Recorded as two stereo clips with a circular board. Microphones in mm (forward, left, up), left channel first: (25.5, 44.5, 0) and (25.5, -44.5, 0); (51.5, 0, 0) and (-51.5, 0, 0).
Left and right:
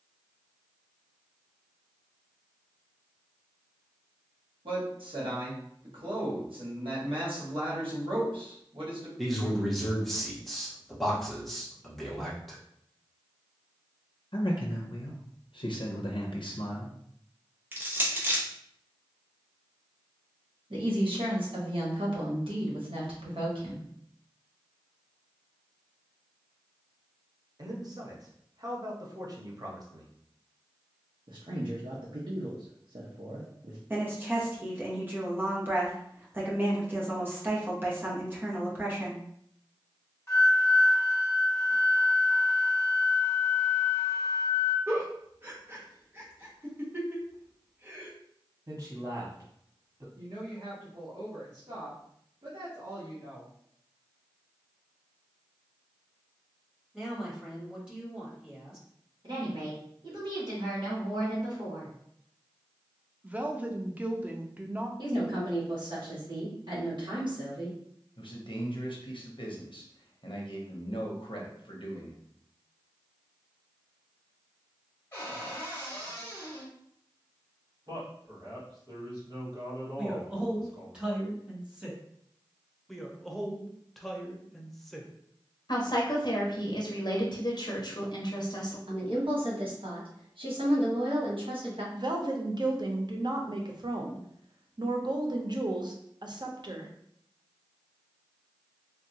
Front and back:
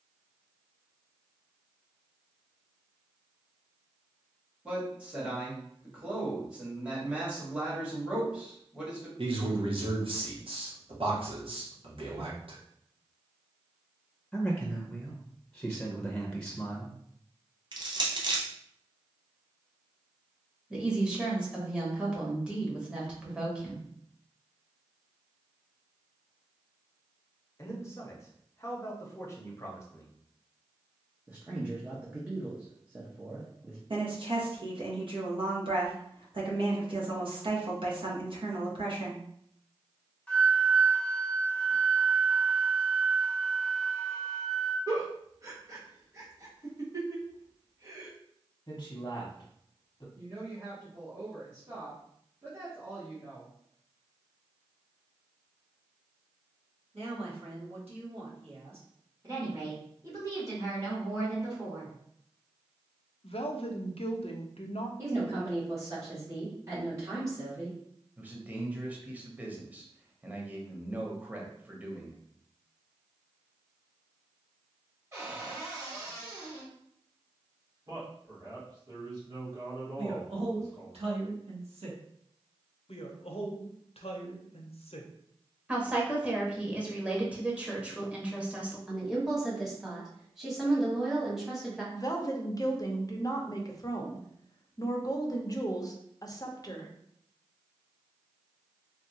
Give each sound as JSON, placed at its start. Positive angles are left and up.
{"t": 4.7, "sound": "a man speaking", "azimuth_deg": -100, "distance_m": 1.3}
{"t": 9.2, "sound": "a man speaking", "azimuth_deg": 180, "distance_m": 1.0}
{"t": 14.3, "sound": "a man speaking", "azimuth_deg": 80, "distance_m": 0.5}
{"t": 17.7, "sound": "crushing", "azimuth_deg": -150, "distance_m": 0.7}
{"t": 20.7, "sound": "a woman speaking", "azimuth_deg": -100, "distance_m": 1.1}
{"t": 27.6, "sound": "a man speaking", "azimuth_deg": -55, "distance_m": 0.7}
{"t": 31.3, "sound": "a man speaking", "azimuth_deg": -105, "distance_m": 0.6}
{"t": 33.9, "sound": "a woman speaking", "azimuth_deg": -155, "distance_m": 0.9}
{"t": 40.3, "sound": "a flute", "azimuth_deg": 65, "distance_m": 0.8}
{"t": 44.9, "sound": "a giggle", "azimuth_deg": -140, "distance_m": 0.9}
{"t": 48.7, "sound": "a man speaking", "azimuth_deg": -45, "distance_m": 0.8}
{"t": 50.2, "sound": "a woman speaking", "azimuth_deg": -125, "distance_m": 1.2}
{"t": 56.9, "sound": "a woman speaking", "azimuth_deg": -170, "distance_m": 1.5}
{"t": 59.2, "sound": "a woman speaking", "azimuth_deg": -125, "distance_m": 1.8}
{"t": 63.2, "sound": "a woman speaking", "azimuth_deg": -15, "distance_m": 0.5}
{"t": 65.0, "sound": "a woman speaking", "azimuth_deg": -120, "distance_m": 1.8}
{"t": 68.2, "sound": "a man speaking", "azimuth_deg": 105, "distance_m": 0.8}
{"t": 75.1, "sound": "a cupboard door", "azimuth_deg": 140, "distance_m": 1.4}
{"t": 77.9, "sound": "a man speaking", "azimuth_deg": -130, "distance_m": 1.5}
{"t": 80.0, "sound": "a man speaking", "azimuth_deg": -170, "distance_m": 1.6}
{"t": 82.9, "sound": "a man speaking", "azimuth_deg": 5, "distance_m": 0.7}
{"t": 85.7, "sound": "a woman speaking", "azimuth_deg": 105, "distance_m": 0.8}
{"t": 88.9, "sound": "a woman speaking", "azimuth_deg": -95, "distance_m": 1.2}
{"t": 91.9, "sound": "a woman speaking", "azimuth_deg": -55, "distance_m": 0.6}